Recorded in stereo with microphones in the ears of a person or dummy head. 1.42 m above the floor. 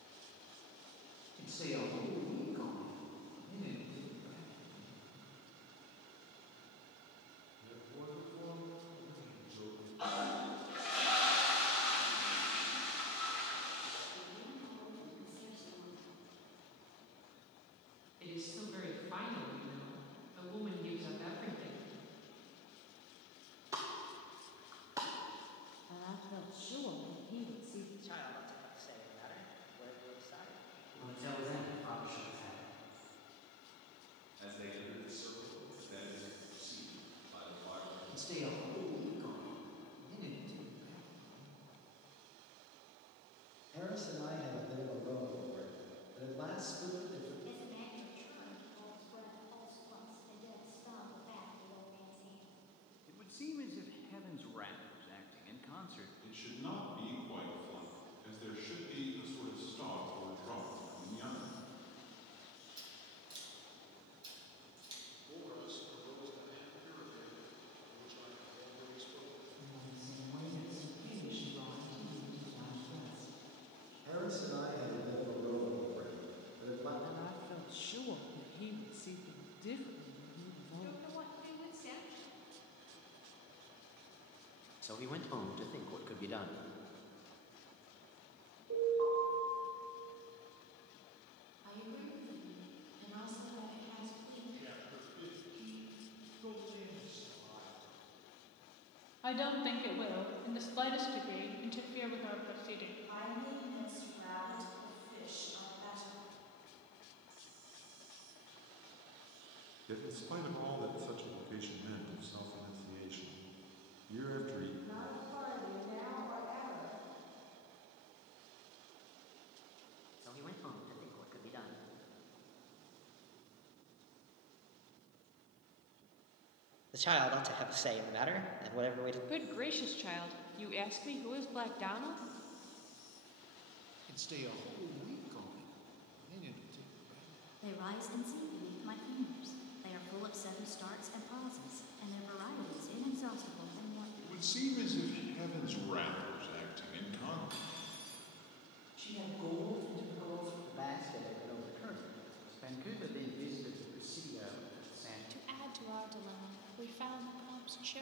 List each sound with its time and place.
1.4 s a man speaking: 20° left (ahead or behind), 1.6 m
7.6 s a man speaking: 30° right (ahead or behind), 1.0 m
10.0 s a toilet flushing: centre (ahead or behind), 1.9 m
14.1 s a woman speaking: 25° left (ahead or behind), 2.0 m
18.2 s a woman speaking: centre (ahead or behind), 2.5 m
23.7 s a pop: 10° right (ahead or behind), 0.8 m
25.9 s a woman speaking: 55° left (ahead or behind), 0.7 m
28.0 s a man speaking: 25° left (ahead or behind), 1.2 m
30.9 s a man speaking: 20° left (ahead or behind), 3.5 m
34.4 s a man speaking: 50° right (ahead or behind), 2.0 m
38.1 s a man speaking: 20° right (ahead or behind), 3 m
43.7 s a man speaking: 5° left (ahead or behind), 2.5 m
47.4 s a woman speaking: 35° left (ahead or behind), 1.8 m
53.1 s a man speaking: 15° left (ahead or behind), 0.5 m
56.2 s a man speaking: 10° left (ahead or behind), 3.5 m
62.8 s scissors: 25° right (ahead or behind), 3.5 m
65.1 s a man speaking: 25° right (ahead or behind), 2.5 m
69.6 s a woman speaking: 10° right (ahead or behind), 2.5 m
74.0 s a man speaking: 65° right (ahead or behind), 1.8 m
77.0 s a woman speaking: 50° left (ahead or behind), 0.6 m
80.8 s a woman speaking: 50° left (ahead or behind), 1.2 m
84.8 s a man speaking: 15° left (ahead or behind), 0.8 m
88.7 s an alarm: 65° right (ahead or behind), 2.5 m
91.6 s a woman speaking: 80° right, 3 m
94.5 s a man speaking: 25° right (ahead or behind), 1.4 m
99.2 s a woman speaking: 20° left (ahead or behind), 1.0 m
103.1 s a woman speaking: 70° right (ahead or behind), 3 m
109.9 s a man speaking: 55° right (ahead or behind), 1.0 m
114.8 s a woman speaking: 20° right (ahead or behind), 2.5 m
120.2 s a man speaking: 15° left (ahead or behind), 1.1 m
126.9 s a man speaking: 30° right (ahead or behind), 0.5 m
129.3 s a woman speaking: 10° left (ahead or behind), 0.7 m
134.1 s a man speaking: 45° right (ahead or behind), 0.7 m
137.6 s a woman speaking: 75° left (ahead or behind), 0.8 m
144.2 s a man speaking: 45° left (ahead or behind), 1.4 m
147.5 s cutlery clinking: 70° right (ahead or behind), 1.7 m
149.0 s a woman speaking: 30° right (ahead or behind), 3 m
150.7 s a man speaking: 15° left (ahead or behind), 1.3 m
152.6 s a man speaking: 10° right (ahead or behind), 1.1 m
155.3 s a woman speaking: 40° right (ahead or behind), 0.7 m